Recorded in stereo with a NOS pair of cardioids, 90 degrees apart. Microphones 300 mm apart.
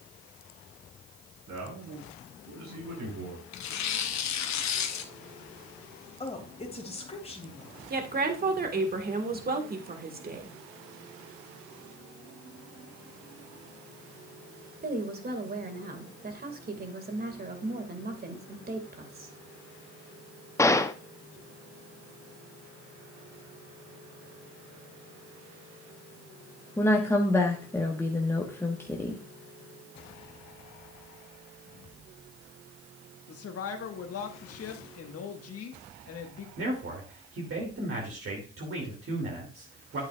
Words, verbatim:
Now, what is he looking for? Oh, it's a description book. Yet Grandfather Abraham was wealthy for his day. Billy was well aware now that housekeeping was a matter of more than muffins and date puffs. When I come back, there'll be the note from Kitty. The survivor would lock the ship in Knoll G, and it be... Therefore, he begged the magistrate to wait a few minutes, while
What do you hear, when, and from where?
1.5 s a man speaking: 60° right, 4.5 m; by 3.4 s 70° right, 3 m
3.5 s tearing paper: 65° left, 1.0 m
6.2 s a woman speaking: 20° left, 2.5 m
7.9 s a woman speaking: 30° right, 1.8 m
14.8 s a woman speaking: 30° right, 2 m
20.6 s a gunshot: 10° left, 0.7 m
26.8 s a woman speaking: 10° left, 1.3 m
33.3 s a woman speaking: 55° left, 1.5 m
36.6 s a man speaking: 45° right, 3 m